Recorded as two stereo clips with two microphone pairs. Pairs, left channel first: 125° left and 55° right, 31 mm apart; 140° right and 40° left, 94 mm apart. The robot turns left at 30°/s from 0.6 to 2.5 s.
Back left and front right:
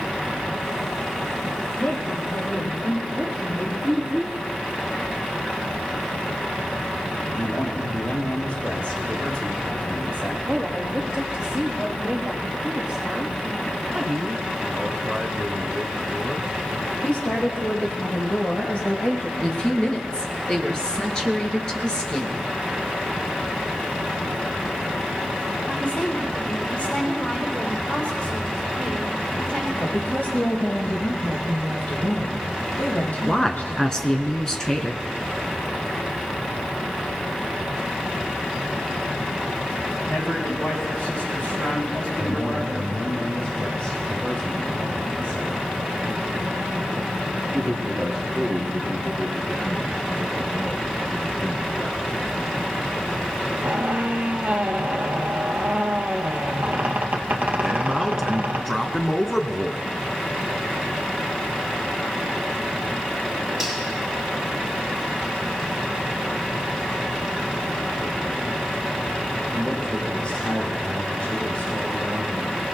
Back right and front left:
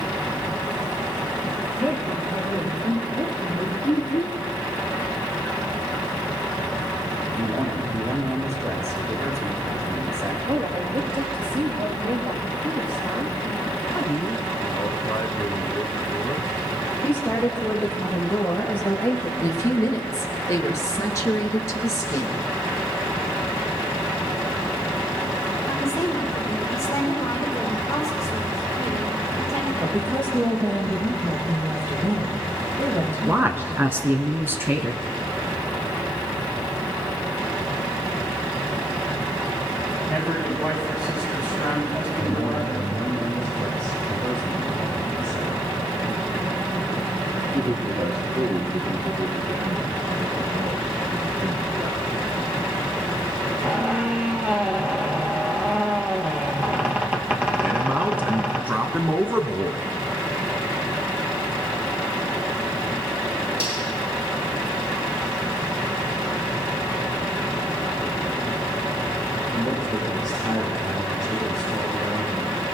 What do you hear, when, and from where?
1.8 s a woman speaking: 110° left, 3.5 m; by 3.7 s 90° left, 3.5 m
3.8 s a child speaking: 140° right, 1.7 m
7.3 s a man speaking: 95° left, 3 m
10.5 s a woman speaking: 10° left, 5.5 m
13.8 s a man speaking: 120° right, 1.3 m
17.0 s a woman speaking: 150° left, 4 m
19.4 s a woman speaking: 170° left, 2 m
25.7 s a woman speaking: 165° left, 6 m
29.8 s a woman speaking: 105° left, 4 m
33.3 s a woman speaking: 75° left, 1.2 m
40.1 s a man speaking: 115° left, 9 m
42.1 s a man speaking: 95° left, 6 m
47.5 s a man speaking: 25° left, 3 m
53.6 s a squeak: 35° right, 1.6 m
57.6 s a man speaking: 45° left, 1.1 m
63.6 s cutlery clinking: 25° left, 4.5 m
69.5 s a man speaking: 85° left, 6 m